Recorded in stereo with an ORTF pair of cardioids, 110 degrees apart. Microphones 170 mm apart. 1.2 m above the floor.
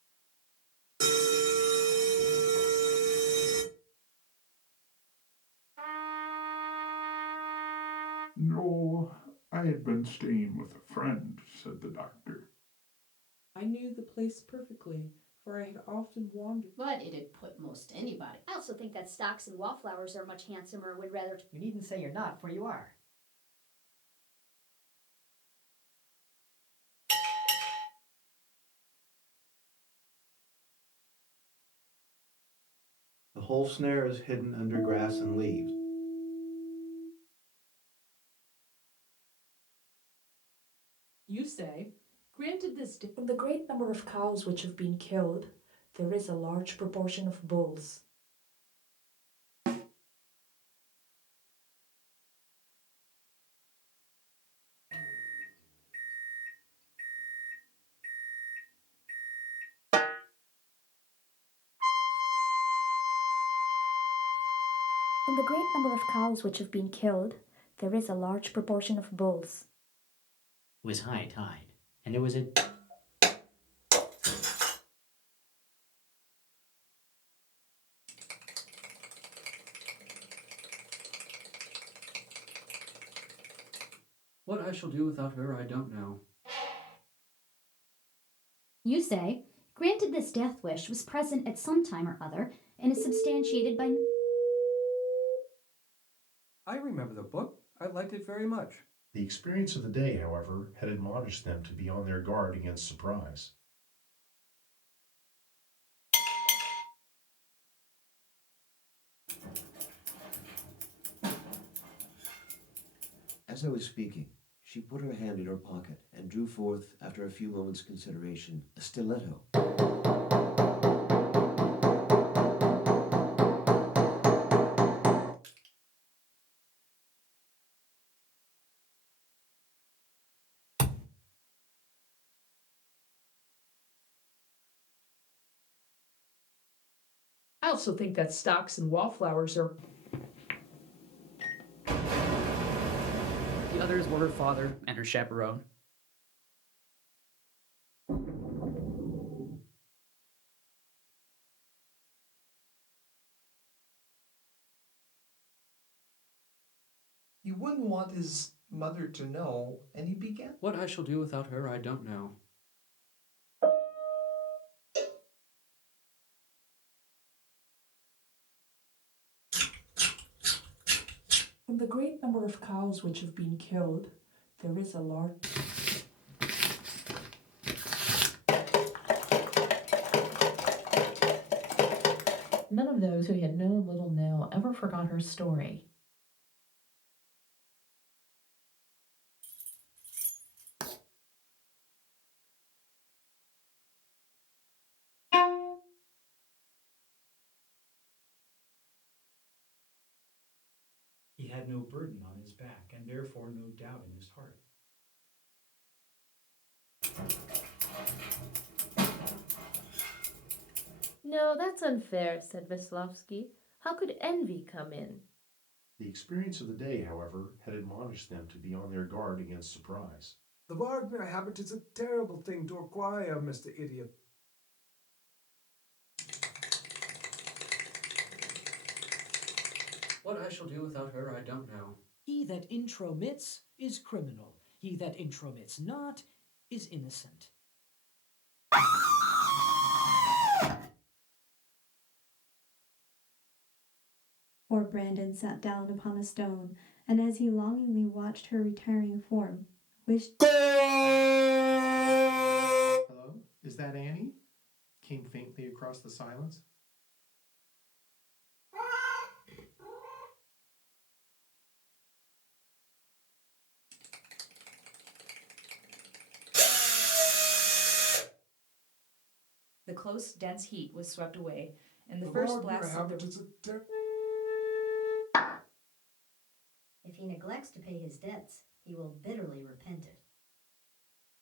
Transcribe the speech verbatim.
No, I had been staying with a friend, said the doctor. I knew the place perfectly, for I had often wandered. But it'd put most anybody. I also think that stocks and wallflowers are much handsomer, would rather... You needn't say you're not, for you are. The whole snare is hidden under grass and leaves. You say, granted this... From the great number of cows which have been killed, there is a large proportion of bulls. From the great number of cows which have been killed, there is a large proportion of bulls. It was high tide, and there was a... What I shall do without her, I don't know. You say, granted this death wish was present at some time or other, and is substantiated by... I remember the book. I liked it very much. The experience of the day, however, had admonished them to be on their guard against surprise. As I was speaking, she put her hand in her pocket and drew forth, after a few moments' consideration, a stiletto. I also think that stocks and wallflowers are... The others were her father and her chaperone. You wouldn't want his mother to know, and he began... What I shall do without her, I don't know. From the great number of cows which have been killed, there is a large... None of those who had known little Nell ever forgot her story. He had no burden on his back, and therefore no doubt in his heart. No, that's unfair, said Veslovsky. How could envy come in? The experience of the day, however, had admonished them to be on their guard against surprise. The Wagner habit is a terrible thing to acquire, Mister Idiot. What I shall do without her, I don't know. He that intromits is criminal. He that intromits not is innocent. Poor Brandon sat down upon a stone, and as he longingly watched her retiring form, wished... Hello? Is that Annie? Came faintly across the silence. The close, dense heat was swept away, and the, the first blast of the... Ter- if he neglects to pay his debts, he will bitterly repent it.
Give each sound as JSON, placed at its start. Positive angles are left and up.
{"t": 1.0, "sound": "an alarm", "azimuth_deg": -60, "distance_m": 2.5}
{"t": 5.8, "sound": "a trumpet", "azimuth_deg": -60, "distance_m": 1.9}
{"t": 8.4, "sound": "a man speaking", "azimuth_deg": 60, "distance_m": 1.0}
{"t": 13.6, "sound": "a woman speaking", "azimuth_deg": 45, "distance_m": 0.8}
{"t": 16.8, "sound": "a woman speaking", "azimuth_deg": -40, "distance_m": 1.6}
{"t": 18.5, "sound": "a woman speaking", "azimuth_deg": -30, "distance_m": 1.2}
{"t": 21.5, "sound": "a man speaking", "azimuth_deg": -30, "distance_m": 1.5}
{"t": 27.1, "sound": "a bell", "azimuth_deg": -55, "distance_m": 1.7}
{"t": 33.4, "sound": "a man speaking", "azimuth_deg": -50, "distance_m": 1.4}
{"t": 34.8, "sound": "a guitar", "azimuth_deg": 15, "distance_m": 0.6}
{"t": 41.3, "sound": "a woman speaking", "azimuth_deg": -70, "distance_m": 1.9}
{"t": 43.2, "sound": "a woman speaking", "azimuth_deg": -50, "distance_m": 1.5}
{"t": 49.7, "sound": "a snare drum", "azimuth_deg": -65, "distance_m": 0.5}
{"t": 54.9, "sound": "a microwave", "azimuth_deg": -60, "distance_m": 1.5}
{"t": 59.9, "sound": "a snare drum", "azimuth_deg": -60, "distance_m": 2.0}
{"t": 61.8, "sound": "a trumpet", "azimuth_deg": -70, "distance_m": 1.7}
{"t": 65.3, "sound": "a woman speaking", "azimuth_deg": 10, "distance_m": 0.6}
{"t": 70.8, "sound": "a man speaking", "azimuth_deg": 50, "distance_m": 0.7}
{"t": 72.6, "sound": "breaking glass", "azimuth_deg": -70, "distance_m": 2.0}
{"t": 78.1, "sound": "a finger snap", "azimuth_deg": -55, "distance_m": 1.7}
{"t": 84.5, "sound": "a man speaking", "azimuth_deg": -40, "distance_m": 1.0}
{"t": 86.5, "sound": "a bird", "azimuth_deg": -40, "distance_m": 1.6}
{"t": 88.8, "sound": "a woman speaking", "azimuth_deg": 5, "distance_m": 0.5}
{"t": 93.0, "sound": "an alarm", "azimuth_deg": -45, "distance_m": 1.4}
{"t": 96.7, "sound": "a man speaking", "azimuth_deg": 15, "distance_m": 0.8}
{"t": 99.1, "sound": "a man speaking", "azimuth_deg": -65, "distance_m": 3.0}
{"t": 106.1, "sound": "a bell", "azimuth_deg": 55, "distance_m": 0.8}
{"t": 109.3, "sound": "scissors", "azimuth_deg": -55, "distance_m": 1.9}
{"t": 113.5, "sound": "a man speaking", "azimuth_deg": 70, "distance_m": 0.9}
{"t": 119.5, "sound": "hammering", "azimuth_deg": -10, "distance_m": 0.6}
{"t": 125.4, "sound": "crushing", "azimuth_deg": -50, "distance_m": 1.3}
{"t": 130.8, "sound": "a thud", "azimuth_deg": -55, "distance_m": 1.8}
{"t": 137.6, "sound": "a woman speaking", "azimuth_deg": 70, "distance_m": 0.8}
{"t": 139.8, "sound": "a microwave", "azimuth_deg": 40, "distance_m": 0.5}
{"t": 141.9, "sound": "an explosion", "azimuth_deg": -65, "distance_m": 2.5}
{"t": 143.7, "sound": "a man speaking", "azimuth_deg": -70, "distance_m": 0.5}
{"t": 148.1, "sound": "a splash", "azimuth_deg": -60, "distance_m": 1.2}
{"t": 157.4, "sound": "a woman speaking", "azimuth_deg": -55, "distance_m": 2.0}
{"t": 160.6, "sound": "a man speaking", "azimuth_deg": 50, "distance_m": 0.6}
{"t": 163.6, "sound": "a piano", "azimuth_deg": -50, "distance_m": 1.8}
{"t": 164.9, "sound": "a cowbell", "azimuth_deg": -60, "distance_m": 2.5}
{"t": 169.5, "sound": "chewing", "azimuth_deg": -70, "distance_m": 2.5}
{"t": 171.7, "sound": "a woman speaking", "azimuth_deg": -45, "distance_m": 1.7}
{"t": 175.4, "sound": "tearing paper", "azimuth_deg": -10, "distance_m": 0.6}
{"t": 178.5, "sound": "dripping", "azimuth_deg": 50, "distance_m": 0.7}
{"t": 182.7, "sound": "a woman speaking", "azimuth_deg": 10, "distance_m": 1.1}
{"t": 189.4, "sound": "keys jangling", "azimuth_deg": -65, "distance_m": 3.0}
{"t": 190.8, "sound": "writing", "azimuth_deg": -30, "distance_m": 0.7}
{"t": 195.3, "sound": "a violin", "azimuth_deg": 60, "distance_m": 1.0}
{"t": 201.4, "sound": "a man speaking", "azimuth_deg": -60, "distance_m": 2.0}
{"t": 207.0, "sound": "scissors", "azimuth_deg": -70, "distance_m": 2.5}
{"t": 211.2, "sound": "a woman speaking", "azimuth_deg": 10, "distance_m": 0.6}
{"t": 216.0, "sound": "a man speaking", "azimuth_deg": -45, "distance_m": 1.7}
{"t": 220.7, "sound": "a man speaking", "azimuth_deg": 20, "distance_m": 1.1}
{"t": 226.2, "sound": "a finger snap", "azimuth_deg": 40, "distance_m": 1.1}
{"t": 230.2, "sound": "a man speaking", "azimuth_deg": -70, "distance_m": 2.5}
{"t": 232.3, "sound": "a man speaking", "azimuth_deg": 40, "distance_m": 0.6}
{"t": 238.7, "sound": "a scream", "azimuth_deg": -20, "distance_m": 1.3}
{"t": 244.7, "sound": "a woman speaking", "azimuth_deg": 65, "distance_m": 1.0}
{"t": 250.4, "sound": "a shout", "azimuth_deg": 0, "distance_m": 0.9}
{"t": 253.1, "sound": "a man speaking", "azimuth_deg": 65, "distance_m": 1.0}
{"t": 258.7, "sound": "a cat meowing", "azimuth_deg": -20, "distance_m": 1.1}
{"t": 263.9, "sound": "a finger snap", "azimuth_deg": -50, "distance_m": 1.8}
{"t": 266.5, "sound": "a drill", "azimuth_deg": -60, "distance_m": 2.0}
{"t": 269.9, "sound": "a woman speaking", "azimuth_deg": -55, "distance_m": 1.2}
{"t": 272.2, "sound": "a man speaking", "azimuth_deg": -40, "distance_m": 1.5}
{"t": 273.9, "sound": "a flute", "azimuth_deg": 40, "distance_m": 0.6}
{"t": 275.3, "sound": "a clap", "azimuth_deg": 20, "distance_m": 0.8}
{"t": 277.0, "sound": "a woman speaking", "azimuth_deg": -65, "distance_m": 2.5}